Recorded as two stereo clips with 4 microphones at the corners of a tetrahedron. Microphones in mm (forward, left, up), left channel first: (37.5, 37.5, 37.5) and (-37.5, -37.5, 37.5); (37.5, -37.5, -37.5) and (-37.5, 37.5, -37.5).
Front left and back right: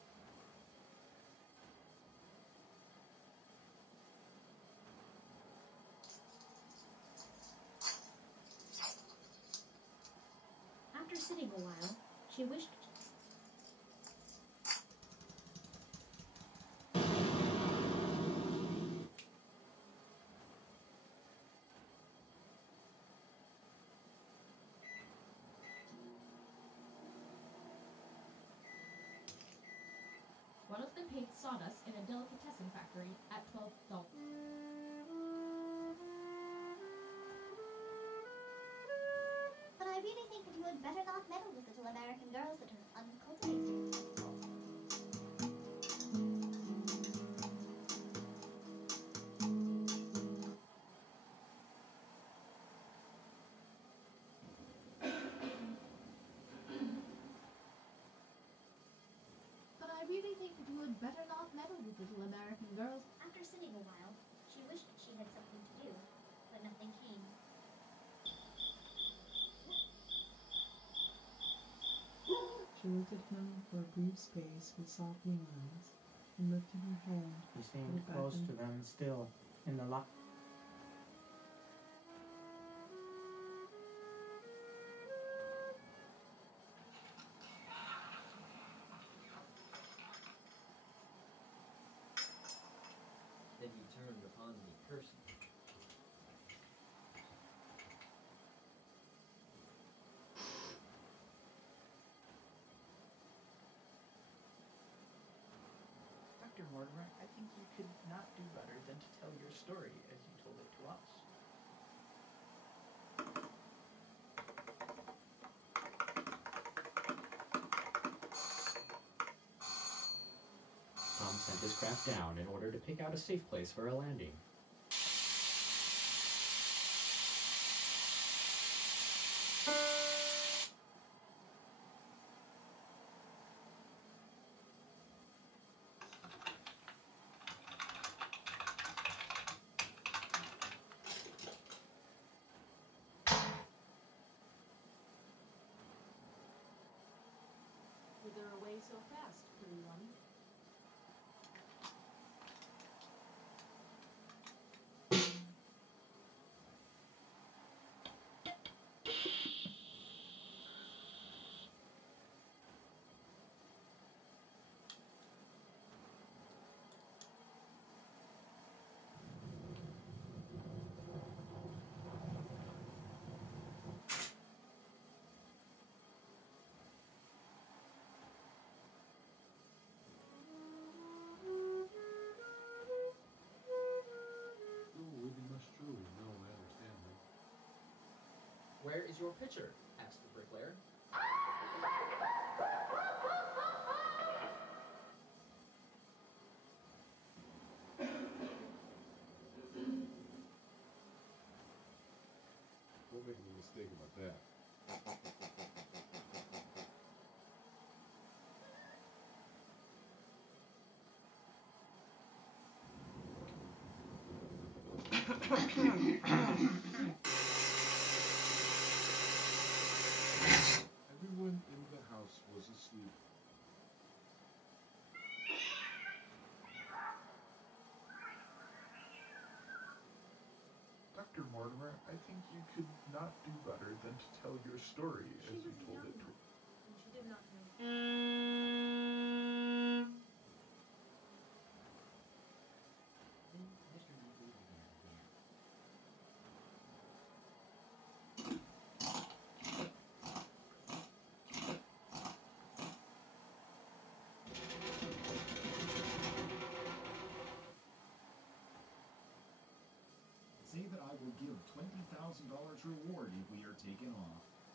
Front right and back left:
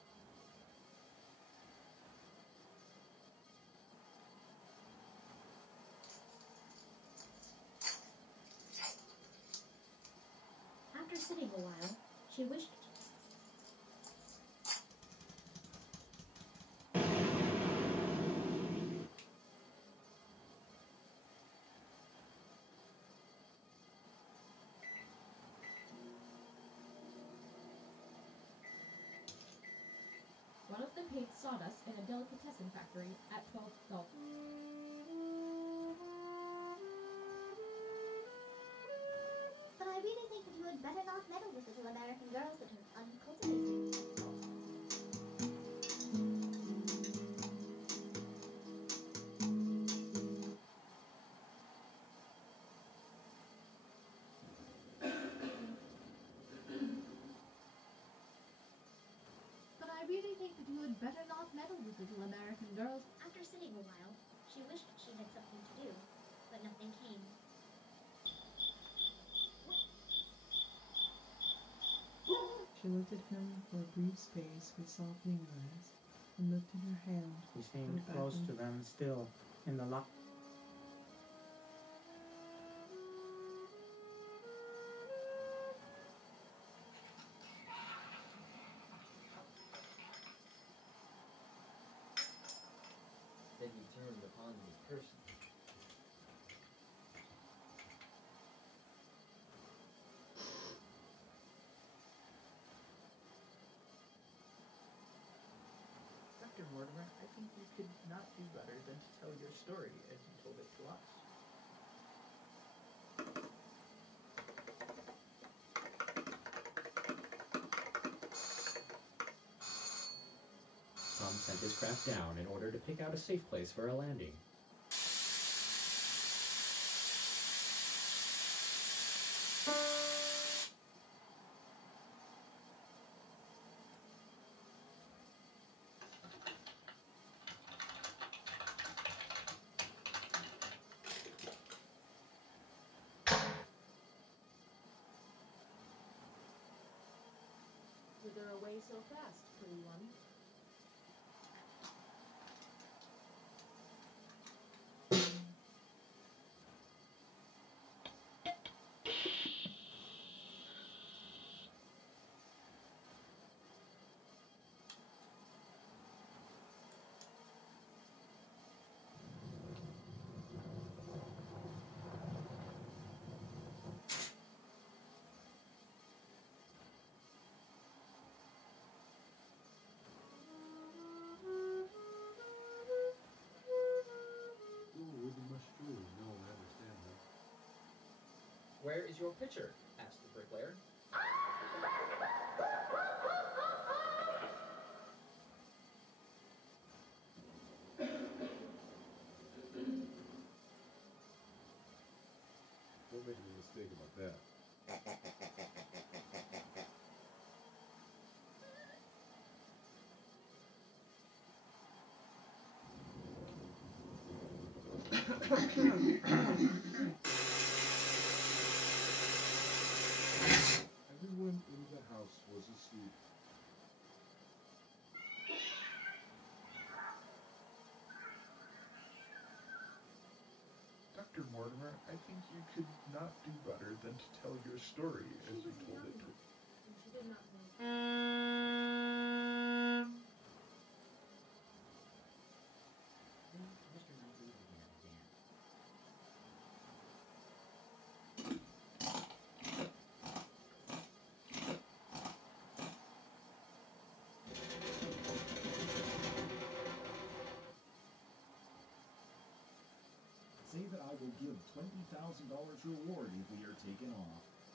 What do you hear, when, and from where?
6.0 s tearing paper: 155° right, 1.3 m
10.9 s a woman speaking: 165° left, 1.2 m
12.9 s tearing paper: 30° right, 0.8 m
14.9 s typing on a keyboard: 140° right, 1.2 m
16.9 s an explosion: 60° left, 0.6 m
19.2 s a finger snap: 85° left, 1.6 m
24.8 s a microwave: 150° right, 1.1 m
29.3 s a dropped coin: 60° right, 0.5 m
30.7 s a woman speaking: 135° left, 1.9 m
34.1 s a flute: 125° left, 0.7 m
39.8 s a woman speaking: 140° left, 1.2 m
43.4 s a guitar: 175° left, 0.7 m
54.4 s a cough: 150° left, 1.4 m
59.8 s a woman speaking: 25° left, 1.8 m
63.2 s a woman speaking: 120° right, 1.2 m
68.2 s a dog barking: 10° left, 0.7 m
72.8 s a woman speaking: 35° left, 1.5 m
77.5 s a man speaking: 115° right, 1.0 m
80.1 s a flute: 50° right, 1.3 m
86.8 s a sliding door: 85° right, 0.7 m
89.4 s a doorbell: 50° left, 1.9 m
93.6 s a man speaking: 105° left, 1.3 m
95.2 s a pop: 45° left, 1.7 m
100.3 s breathing: 45° right, 1.6 m
106.4 s a man speaking: 135° left, 1.1 m
113.2 s typing on a keyboard: 165° left, 0.5 m
118.3 s a doorbell: straight ahead, 1.9 m
121.2 s a man speaking: 170° left, 1.4 m
124.9 s frying: 70° right, 0.7 m
129.7 s a piano: 30° right, 1.3 m
136.0 s typing on a keyboard: 140° left, 0.6 m
141.0 s crushing: 25° left, 1.7 m
143.3 s a clap: 25° left, 1.4 m
148.2 s a woman speaking: 45° right, 1.4 m
151.4 s crushing: 125° left, 1.7 m
155.1 s a snare drum: 130° left, 1.2 m
158.1 s a hiss: 145° right, 0.6 m
164.9 s a crack: 80° left, 0.7 m
169.1 s snoring: 150° right, 1.0 m
174.1 s tearing paper: 70° right, 1.2 m
180.1 s a flute: 140° right, 1.0 m
184.9 s a man speaking: 95° right, 1.7 m
188.8 s a man speaking: 30° left, 1.4 m
191.1 s laughter: 175° left, 1.1 m
197.4 s a cough: straight behind, 1.6 m
203.1 s a man speaking: 165° left, 1.4 m
204.9 s a squeak: 80° left, 0.9 m
208.6 s singing: 140° right, 1.8 m
212.8 s snoring: 10° right, 1.3 m
215.0 s throat clearing: 130° left, 0.6 m
217.2 s a buzzer: 75° right, 1.4 m
221.1 s a man speaking: 55° right, 1.8 m
225.1 s a cat meowing: 130° left, 0.7 m
231.1 s a man speaking: 55° left, 1.6 m
235.3 s a woman speaking: 55° right, 1.5 m
237.8 s a violin: 150° right, 0.6 m
243.5 s a man speaking: 145° right, 1.7 m
248.4 s chewing: 170° right, 1.1 m
254.5 s dishes clattering: 170° left, 0.9 m
260.6 s a man speaking: 130° left, 1.9 m